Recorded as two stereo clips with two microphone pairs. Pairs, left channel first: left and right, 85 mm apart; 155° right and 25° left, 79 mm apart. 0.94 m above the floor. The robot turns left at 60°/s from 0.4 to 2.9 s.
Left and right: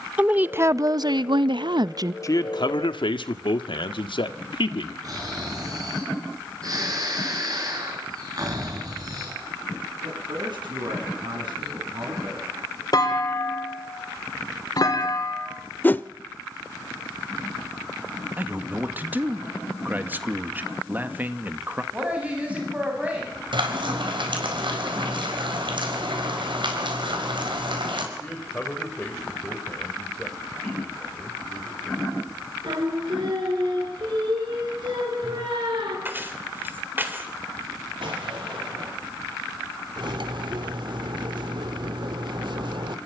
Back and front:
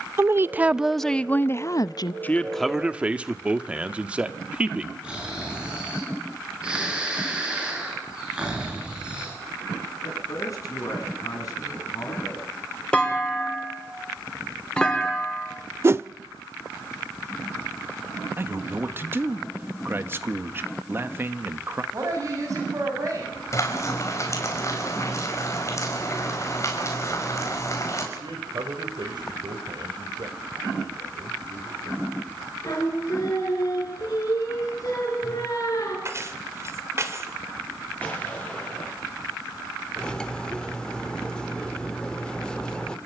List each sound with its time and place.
0.2 s a woman speaking: 30° right, 0.6 m; by 2.1 s 135° right, 0.6 m
2.2 s a man speaking: 140° left, 1.5 m; by 4.9 s 100° left, 1.5 m
5.0 s snoring: 50° right, 7 m
10.0 s a man speaking: 110° right, 8.5 m
12.9 s a clunk: 125° left, 3.5 m
15.8 s a whoosh: 30° left, 0.7 m
18.4 s a man speaking: 30° right, 1.7 m
21.9 s a woman speaking: 20° right, 7 m
23.5 s frying: 105° right, 5 m
28.1 s a man speaking: 10° left, 4 m
32.6 s singing: 110° right, 7 m
36.0 s keys jangling: 30° right, 2.5 m
38.0 s an explosion: 80° right, 7.5 m
40.0 s cutlery clinking: 75° right, 1.3 m